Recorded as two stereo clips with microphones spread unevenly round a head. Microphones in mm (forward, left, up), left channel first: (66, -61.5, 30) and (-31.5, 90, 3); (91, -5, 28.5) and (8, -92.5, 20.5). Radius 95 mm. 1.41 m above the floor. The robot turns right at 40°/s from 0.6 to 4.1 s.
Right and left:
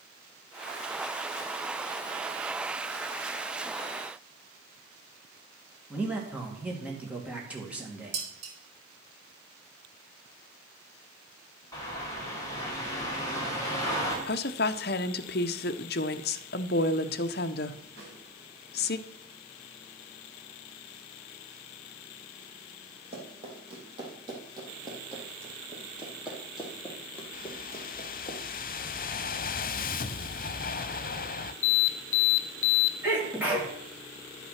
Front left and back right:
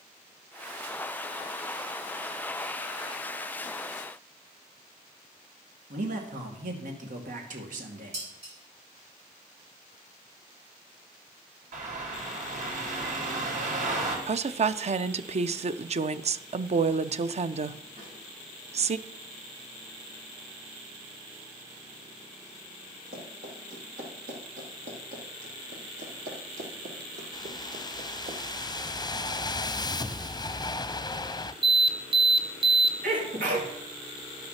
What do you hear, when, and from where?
5.9 s a man speaking: 155° right, 2.0 m
8.1 s dishes clattering: 165° left, 2 m
11.7 s a bird: 130° right, 2.5 m
14.3 s a woman speaking: 100° right, 0.6 m
18.0 s a snare drum: 165° left, 7.5 m
23.1 s running footsteps: 175° right, 4 m; by 28.3 s 120° right, 3 m
27.3 s a whoosh: 15° right, 0.6 m
31.6 s an alarm: 85° right, 1.0 m
33.0 s a sneeze: 155° right, 3.5 m